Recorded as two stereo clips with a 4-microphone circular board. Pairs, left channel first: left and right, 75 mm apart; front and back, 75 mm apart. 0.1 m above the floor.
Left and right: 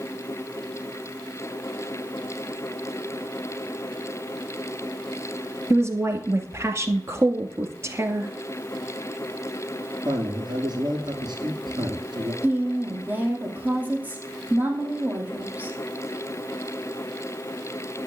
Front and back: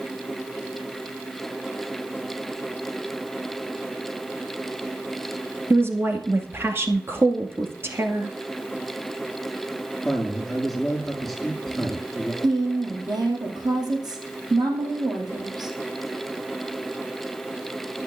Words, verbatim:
He was white with passion, cold with terror. Finally, I was led up a steep path. Here and there were closets, not many wardrobes.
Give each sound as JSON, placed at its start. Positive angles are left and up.
{"t": 5.7, "sound": "a woman speaking", "azimuth_deg": -130, "distance_m": 2.0}
{"t": 10.1, "sound": "a man speaking", "azimuth_deg": -85, "distance_m": 4.5}
{"t": 12.4, "sound": "a woman speaking", "azimuth_deg": -155, "distance_m": 4.0}